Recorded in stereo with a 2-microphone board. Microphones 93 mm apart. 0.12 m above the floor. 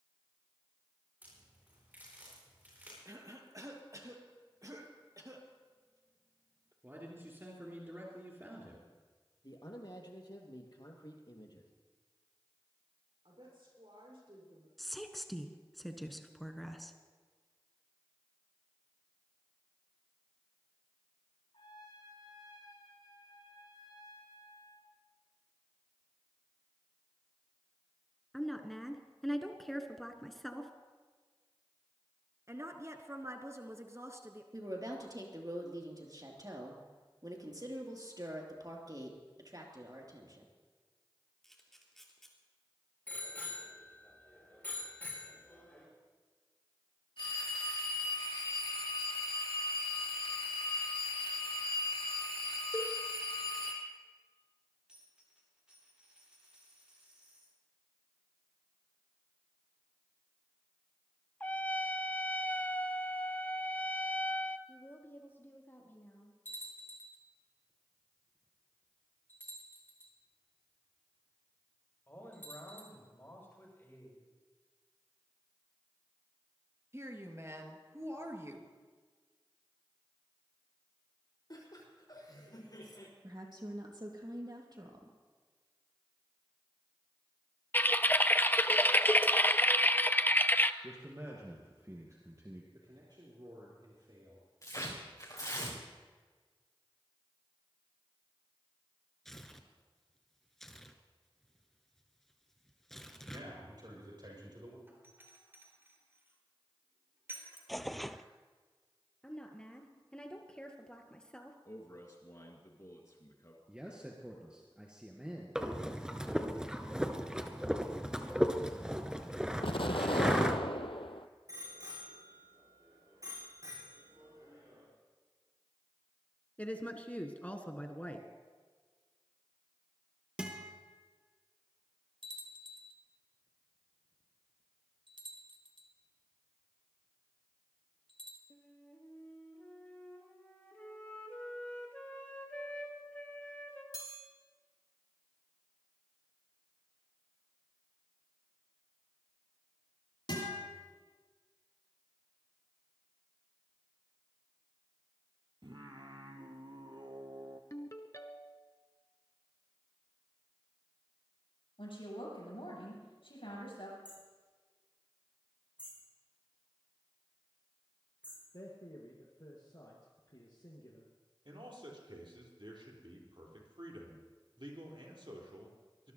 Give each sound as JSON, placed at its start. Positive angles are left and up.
{"t": 1.2, "sound": "a crack", "side_deg": -20, "distance_m": 8.5}
{"t": 3.0, "sound": "a cough", "side_deg": -40, "distance_m": 2.5}
{"t": 6.8, "sound": "a man speaking", "side_deg": -25, "distance_m": 3.0}
{"t": 9.4, "sound": "a man speaking", "side_deg": 50, "distance_m": 3.0}
{"t": 13.2, "sound": "a woman speaking", "side_deg": -80, "distance_m": 6.5}
{"t": 14.8, "sound": "a woman speaking", "side_deg": 0, "distance_m": 1.2}
{"t": 21.5, "sound": "a trumpet", "side_deg": 80, "distance_m": 6.0}
{"t": 28.3, "sound": "a woman speaking", "side_deg": 0, "distance_m": 1.2}
{"t": 32.5, "sound": "a woman speaking", "side_deg": -35, "distance_m": 1.2}
{"t": 34.5, "sound": "a woman speaking", "side_deg": -45, "distance_m": 3.0}
{"t": 41.4, "sound": "a camera shutter", "side_deg": 5, "distance_m": 3.0}
{"t": 43.1, "sound": "a bicycle bell", "side_deg": 15, "distance_m": 8.0}
{"t": 47.2, "sound": "a phone ringing", "side_deg": 70, "distance_m": 4.0}
{"t": 52.7, "sound": "a cowbell", "side_deg": -35, "distance_m": 4.0}
{"t": 54.9, "sound": "a dropped coin", "side_deg": -10, "distance_m": 9.0}
{"t": 61.4, "sound": "a trumpet", "side_deg": 20, "distance_m": 0.5}
{"t": 64.7, "sound": "a woman speaking", "side_deg": 25, "distance_m": 4.0}
{"t": 66.5, "sound": "a bell", "side_deg": 20, "distance_m": 3.0}
{"t": 72.1, "sound": "a man speaking", "side_deg": 25, "distance_m": 7.5}
{"t": 76.9, "sound": "a woman speaking", "side_deg": -30, "distance_m": 2.5}
{"t": 81.5, "sound": "laughter", "side_deg": 45, "distance_m": 5.0}
{"t": 83.2, "sound": "a woman speaking", "side_deg": -50, "distance_m": 3.5}
{"t": 87.7, "sound": "typing on a keyboard", "side_deg": 20, "distance_m": 0.5}
{"t": 90.8, "sound": "a man speaking", "side_deg": -35, "distance_m": 2.5}
{"t": 92.7, "sound": "a man speaking", "side_deg": -50, "distance_m": 3.5}
{"t": 94.6, "sound": "tearing paper", "side_deg": 35, "distance_m": 3.0}
{"t": 99.2, "sound": "tearing paper", "side_deg": 5, "distance_m": 1.2}
{"t": 103.3, "sound": "a man speaking", "side_deg": -55, "distance_m": 7.5}
{"t": 104.9, "sound": "a doorbell", "side_deg": -25, "distance_m": 3.5}
{"t": 107.7, "sound": "tearing paper", "side_deg": 0, "distance_m": 0.5}
{"t": 109.2, "sound": "a woman speaking", "side_deg": 10, "distance_m": 2.0}
{"t": 111.7, "sound": "a man speaking", "side_deg": 40, "distance_m": 1.9}
{"t": 113.7, "sound": "a man speaking", "side_deg": -10, "distance_m": 1.9}
{"t": 115.5, "sound": "breathing", "side_deg": -10, "distance_m": 1.1}
{"t": 119.6, "sound": "an explosion", "side_deg": 75, "distance_m": 1.0}
{"t": 121.5, "sound": "a bicycle bell", "side_deg": -40, "distance_m": 6.5}
{"t": 126.6, "sound": "a woman speaking", "side_deg": 15, "distance_m": 1.3}
{"t": 130.4, "sound": "a guitar", "side_deg": -10, "distance_m": 2.5}
{"t": 132.2, "sound": "a bell", "side_deg": -65, "distance_m": 1.7}
{"t": 138.5, "sound": "a flute", "side_deg": 15, "distance_m": 2.5}
{"t": 143.9, "sound": "a chime", "side_deg": 45, "distance_m": 5.5}
{"t": 150.3, "sound": "a guitar", "side_deg": 60, "distance_m": 9.0}
{"t": 155.6, "sound": "singing", "side_deg": -60, "distance_m": 1.1}
{"t": 157.7, "sound": "a ringtone", "side_deg": 35, "distance_m": 1.1}
{"t": 161.8, "sound": "a woman speaking", "side_deg": 75, "distance_m": 7.5}
{"t": 164.1, "sound": "hammering", "side_deg": -15, "distance_m": 9.0}
{"t": 168.5, "sound": "a man speaking", "side_deg": 50, "distance_m": 2.5}
{"t": 171.4, "sound": "a man speaking", "side_deg": -65, "distance_m": 3.5}